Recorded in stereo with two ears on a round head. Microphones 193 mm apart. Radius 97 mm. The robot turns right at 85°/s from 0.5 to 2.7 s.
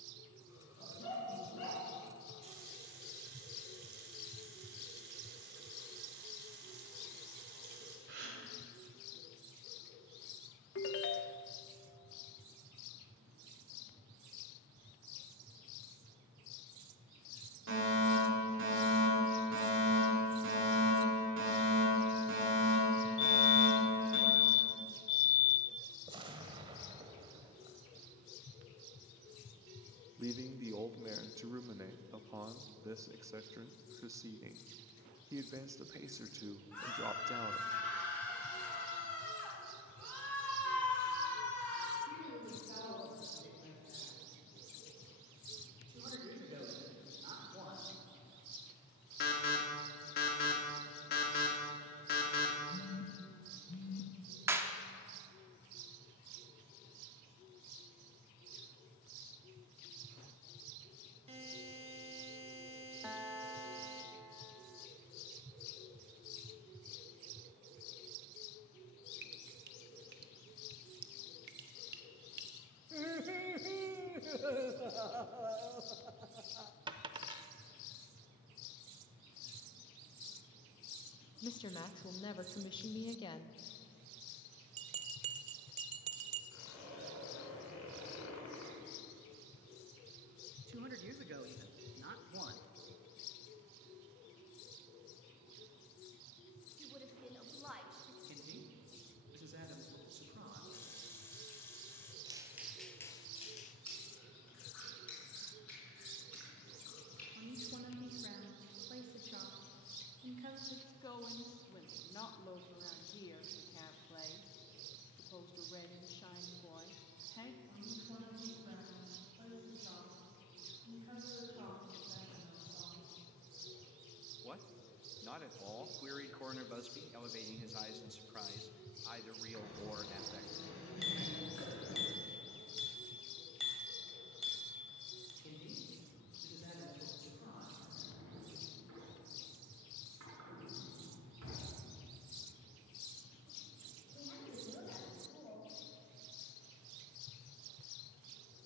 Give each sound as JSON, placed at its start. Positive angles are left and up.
{"t": 0.8, "sound": "a dog barking", "azimuth_deg": 25, "distance_m": 4.5}
{"t": 2.4, "sound": "a running tap", "side_deg": -30, "distance_m": 2.5}
{"t": 8.1, "sound": "a gasp", "side_deg": -50, "distance_m": 2.5}
{"t": 10.8, "sound": "a ringtone", "side_deg": 55, "distance_m": 0.5}
{"t": 17.7, "sound": "a fire alarm", "side_deg": -60, "distance_m": 3.5}
{"t": 23.2, "sound": "a fire alarm", "side_deg": 55, "distance_m": 2.5}
{"t": 26.1, "sound": "an explosion", "side_deg": -25, "distance_m": 1.0}
{"t": 30.2, "sound": "a man speaking", "side_deg": -15, "distance_m": 0.5}
{"t": 36.7, "sound": "a scream", "side_deg": 10, "distance_m": 6.0}
{"t": 42.1, "sound": "a woman speaking", "side_deg": 40, "distance_m": 2.0}
{"t": 45.9, "sound": "a man speaking", "side_deg": -20, "distance_m": 2.5}
{"t": 49.2, "sound": "an alarm", "side_deg": 45, "distance_m": 2.0}
{"t": 52.7, "sound": "a phone buzzing", "side_deg": 40, "distance_m": 1.1}
{"t": 54.5, "sound": "a clap", "side_deg": -10, "distance_m": 1.0}
{"t": 61.3, "sound": "a buzzer", "side_deg": -30, "distance_m": 1.2}
{"t": 63.0, "sound": "a guitar", "side_deg": -5, "distance_m": 0.8}
{"t": 69.2, "sound": "dripping", "side_deg": -50, "distance_m": 0.8}
{"t": 72.9, "sound": "laughter", "side_deg": -10, "distance_m": 0.6}
{"t": 76.9, "sound": "a dropped coin", "side_deg": -20, "distance_m": 0.6}
{"t": 81.4, "sound": "a woman speaking", "side_deg": 20, "distance_m": 0.6}
{"t": 84.8, "sound": "a bell", "side_deg": -30, "distance_m": 0.5}
{"t": 86.5, "sound": "a zipper", "side_deg": 75, "distance_m": 4.5}
{"t": 90.7, "sound": "a man speaking", "side_deg": -50, "distance_m": 0.7}
{"t": 96.8, "sound": "a woman speaking", "side_deg": -5, "distance_m": 1.3}
{"t": 98.3, "sound": "a woman speaking", "side_deg": -55, "distance_m": 1.4}
{"t": 100.7, "sound": "a running tap", "side_deg": 15, "distance_m": 1.9}
{"t": 102.2, "sound": "footsteps", "side_deg": -20, "distance_m": 1.0}
{"t": 103.8, "sound": "chewing", "side_deg": 5, "distance_m": 5.5}
{"t": 107.3, "sound": "a woman speaking", "side_deg": -40, "distance_m": 1.5}
{"t": 110.7, "sound": "a woman speaking", "side_deg": 20, "distance_m": 0.9}
{"t": 117.7, "sound": "a woman speaking", "side_deg": -25, "distance_m": 4.5}
{"t": 124.4, "sound": "a man speaking", "side_deg": 0, "distance_m": 0.6}
{"t": 129.5, "sound": "writing", "side_deg": 75, "distance_m": 5.5}
{"t": 131.0, "sound": "a bicycle bell", "side_deg": 0, "distance_m": 3.0}
{"t": 135.4, "sound": "a woman speaking", "side_deg": 40, "distance_m": 2.5}
{"t": 137.8, "sound": "a drawer", "side_deg": -75, "distance_m": 5.5}
{"t": 144.1, "sound": "a woman speaking", "side_deg": 15, "distance_m": 5.0}